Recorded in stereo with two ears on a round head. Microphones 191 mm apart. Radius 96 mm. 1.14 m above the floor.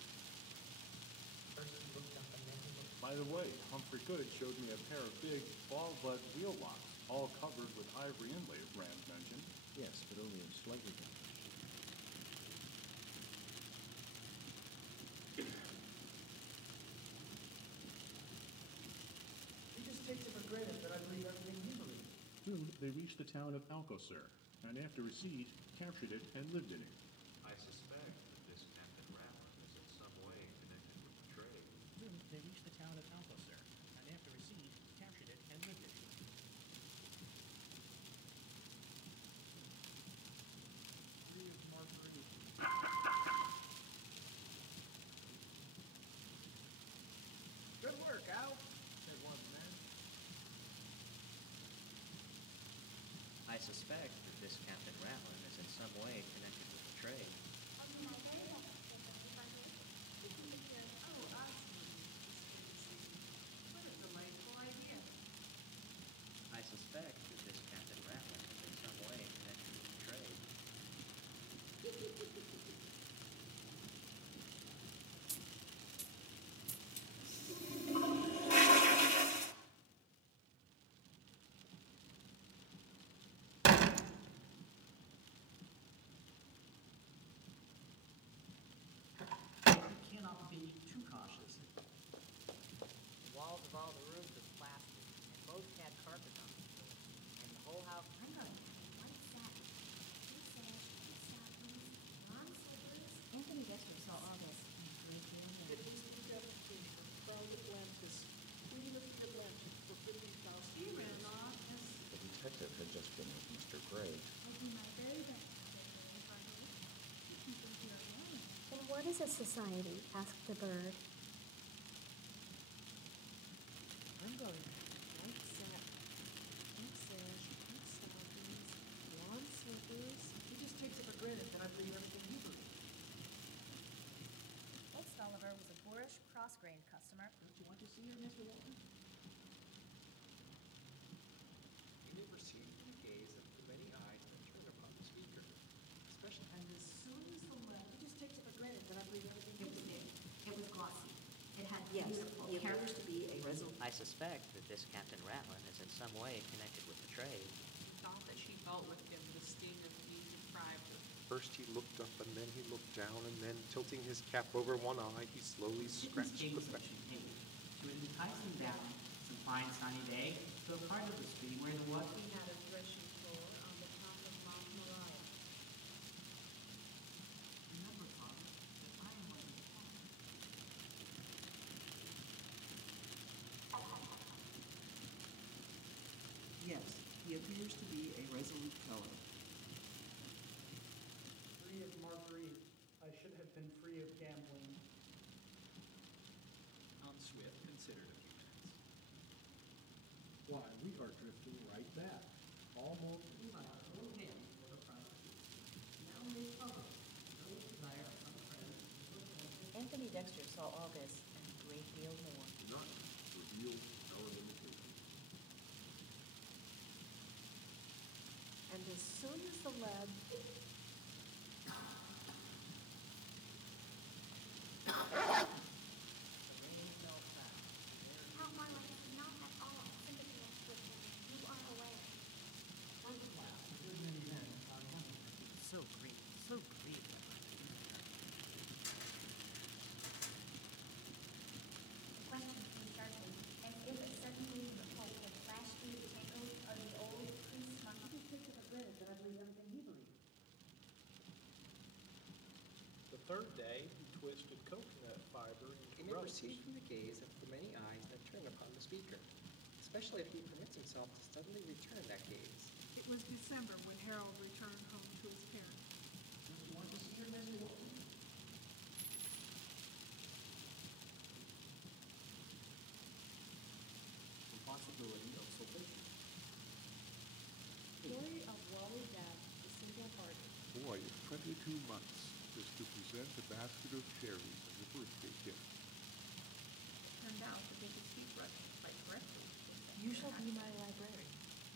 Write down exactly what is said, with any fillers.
By the way, Humphrey Good showed me a pair of big, ball-butt wheel locks, all covered with ivory inlays, Rand mentioned. Yes, but only in slightly different. He just takes it for granted that I believe everything he believes. Soon, they reached the town of Alcocer, and after a siege, captured it and lived in it. I suspect that this Captain Rattler is in some way connected with the trade. Soon, they reached the town of Alcocer, and after a siege, captured it and lived in it. Three is Marguerite. Good work, Al. Say one, man. I suspect that this Captain Rattler is in some way connected with the trade. Oh, absolutely. What a delightful idea. I suspect that this Captain Rattler is in some way connected with the trade. Cannot be too cautious. The walls of all the rooms were plastered, and most had carpet on the floor. And the whole house... I'm going to have white satin, two sash, stockings, long slippers. Anthony Dexter saw all this in great deal. It is the deputy from Proud Atlantis. Queen of the Atlantic for fifty thousand. She ran off as... The detective had just been with Mister Gray. I'll do my very best to get her in front of you. You can think you're alone. And what is a society? Asked the bird. I'm going to have white satin, pink sash, pink stockings, lawn slippers. He just takes it for granted that I believe everything he believes. Old Stolliver was a boorish, cross-grained customer. Don't you want to see her, Mister Walton? You never see the gaze of the many-eyed that turn upon the speaker. Especially, and as soon as the letter, he just takes it for granted that I believe everything. It was big. It was glossy. It had yes, beautiful. It appears to be a result. I suspect that this Captain Rattler is in some way connected with the trade. She thought that she felt with him the sting of being deprived of. First he looked up, and then he looked down, and then tilting his cap over one eye, he slowly scratched the back. She would entice him down some fine sunny day to a part of the street where the water. He had a threshing floor on the top of Mount Moriah. Remember, Father, that I am what is called. Yes, he appears to be a resolute fellow. Free of Marguerite, I should have been free of gambling. Tom Swift considered a few minutes. Why, we are drifting right back. Almost in my own hands for the prosecution. Now made public. No desire of some friends. Anthony Dexter saw all this and a great deal more. Not revealed our limitations. And as soon as the lab... So green, so green. The question came sharply, as if a sudden gleam of hope had flashed through the tangles of the old priest's monkey. He takes it for granted that I believe everything he believes. The third day, he twisted coconut fiber into ropes. He may proceed from the gaze of the many eyes that turn upon the speaker, especially if he permits himself to suddenly return that gaze. It was December when Harold returned home to his parents. Don't you want to see her, Mister Walton? The possibility of salvation. Story of Wally Dad, the single-hearted. Boy of twenty-two months is to present a basket of cherries as a birthday gift. It turned out that they could speak Russian quite correctly. You shall be my librarian.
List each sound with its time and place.
1.6 s a man speaking: 25° left (ahead or behind), 5 m
3.0 s a man speaking: 20° left (ahead or behind), 1.2 m
9.8 s a man speaking: 40° left (ahead or behind), 0.6 m
15.4 s a cough: 15° right (ahead or behind), 4 m
19.8 s a man speaking: 15° left (ahead or behind), 7 m
22.4 s a man speaking: 25° left (ahead or behind), 0.9 m
27.4 s a man speaking: 75° left (ahead or behind), 4 m
32.0 s a man speaking: 30° right (ahead or behind), 0.9 m
35.6 s a finger snap: 30° left (ahead or behind), 4 m
41.3 s a man speaking: 60° left (ahead or behind), 1.5 m
42.6 s an alarm: 45° left (ahead or behind), 4 m
47.8 s a man speaking: 50° left (ahead or behind), 0.9 m
53.5 s a man speaking: 45° left (ahead or behind), 1.3 m
57.8 s a woman speaking: 90° left, 3.5 m
61.0 s a woman speaking: 60° left (ahead or behind), 7.5 m
66.5 s a man speaking: 5° right (ahead or behind), 2.0 m
71.8 s a giggle: 20° left (ahead or behind), 5 m
75.3 s a dropped coin: centre (ahead or behind), 0.7 m
77.0 s a toilet flushing: 35° left (ahead or behind), 2.5 m
83.6 s a door slam: 50° right (ahead or behind), 0.8 m
89.9 s a man speaking: 10° right (ahead or behind), 5 m
91.8 s running footsteps: 55° left (ahead or behind), 2 m; by 92.9 s 40° left (ahead or behind), 1.4 m
93.3 s a man speaking: 5° left (ahead or behind), 1.4 m
98.2 s a woman speaking: 60° left (ahead or behind), 7 m
103.3 s a woman speaking: 70° left (ahead or behind), 2 m
105.7 s a woman speaking: 45° left (ahead or behind), 3.5 m
110.7 s a woman speaking: 70° left (ahead or behind), 5 m
112.1 s a man speaking: 15° right (ahead or behind), 1.2 m
114.4 s a woman speaking: 55° left (ahead or behind), 1.8 m
118.7 s a woman speaking: 15° right (ahead or behind), 0.9 m
124.2 s a woman speaking: 35° left (ahead or behind), 0.9 m
130.5 s a man speaking: 60° left (ahead or behind), 3.5 m
134.9 s a woman speaking: 45° right (ahead or behind), 0.9 m
137.4 s a man speaking: 55° left (ahead or behind), 1.6 m
142.1 s a man speaking: 60° left (ahead or behind), 4 m
146.5 s a woman speaking: 60° left (ahead or behind), 7 m
147.9 s a man speaking: 30° left (ahead or behind), 3.5 m
149.6 s a woman speaking: 75° left (ahead or behind), 8 m
151.9 s a woman speaking: 30° left (ahead or behind), 3.5 m
153.8 s a man speaking: 5° right (ahead or behind), 0.8 m
157.9 s a woman speaking: 60° left (ahead or behind), 3 m
161.3 s a man speaking: centre (ahead or behind), 0.7 m
165.8 s a man speaking: 65° left (ahead or behind), 7 m
172.1 s a woman speaking: 40° left (ahead or behind), 5 m
177.7 s a man speaking: 80° left, 7.5 m
183.7 s tapping: 85° left, 7.5 m
186.6 s a woman speaking: 35° right (ahead or behind), 1.3 m
191.6 s a man speaking: 5° right (ahead or behind), 3.5 m
197.0 s a man speaking: 70° left (ahead or behind), 2 m
200.5 s a man speaking: 55° left (ahead or behind), 1.5 m
203.3 s a man speaking: 5° right (ahead or behind), 7 m
209.7 s a woman speaking: 5° left (ahead or behind), 1.7 m
212.6 s a man speaking: 60° left (ahead or behind), 1.3 m
218.7 s a woman speaking: 10° right (ahead or behind), 1.6 m
220.3 s a cowbell: 5° right (ahead or behind), 8 m
221.7 s a cough: 65° left (ahead or behind), 1.2 m
225.1 s a zipper: 5° left (ahead or behind), 0.7 m
226.5 s a man speaking: 80° left, 5.5 m
228.3 s a woman speaking: 20° left (ahead or behind), 4.5 m
233.0 s a man speaking: 20° left (ahead or behind), 9.5 m
235.4 s a man speaking: 70° left (ahead or behind), 0.6 m
238.8 s a cupboard door: 55° left (ahead or behind), 1.4 m
242.2 s a woman speaking: 10° left (ahead or behind), 8 m
248.0 s a man speaking: 30° left (ahead or behind), 3.5 m
253.1 s a man speaking: 20° left (ahead or behind), 1.8 m
256.0 s a man speaking: 45° left (ahead or behind), 2.5 m
263.0 s a woman speaking: 85° left, 1.5 m
266.5 s a man speaking: 25° left (ahead or behind), 8.5 m
269.0 s a dropped coin: centre (ahead or behind), 0.7 m
274.5 s a man speaking: 25° left (ahead or behind), 2 m
278.1 s a woman speaking: 45° left (ahead or behind), 1.7 m
280.7 s a man speaking: centre (ahead or behind), 0.7 m
287.0 s a woman speaking: 60° left (ahead or behind), 2.5 m
290.0 s a woman speaking: 10° right (ahead or behind), 1.7 m